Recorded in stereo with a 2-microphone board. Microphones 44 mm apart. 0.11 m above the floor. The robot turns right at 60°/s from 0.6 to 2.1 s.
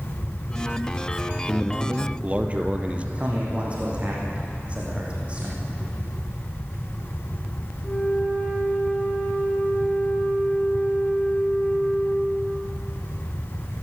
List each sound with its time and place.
1.5 s a man speaking: 170° left, 2.5 m; by 3.0 s 150° right, 2.5 m
3.1 s a man speaking: 25° right (ahead or behind), 5 m
7.8 s a flute: 30° left (ahead or behind), 5.5 m